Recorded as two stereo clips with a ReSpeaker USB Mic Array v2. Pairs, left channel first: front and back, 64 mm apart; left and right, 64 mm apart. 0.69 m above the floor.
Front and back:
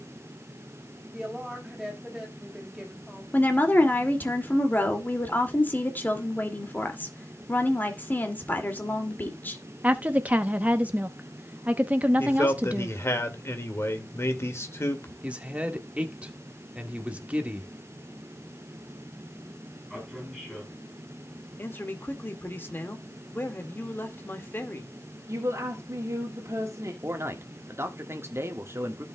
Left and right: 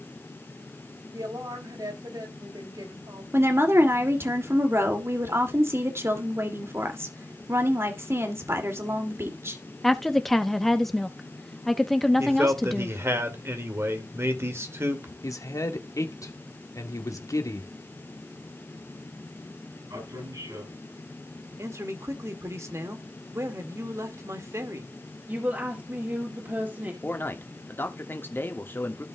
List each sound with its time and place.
1.1 s a woman speaking: 95° right, 4 m
3.3 s a woman speaking: 50° right, 1.7 m
9.8 s a woman speaking: 170° left, 0.7 m
12.2 s a man speaking: 45° right, 1.8 m
15.2 s a man speaking: 110° left, 1.4 m
19.9 s a man speaking: 90° right, 7.5 m
21.6 s a man speaking: 50° right, 1.7 m
25.3 s a woman speaking: 145° right, 1.9 m
27.0 s a man speaking: 140° left, 1.3 m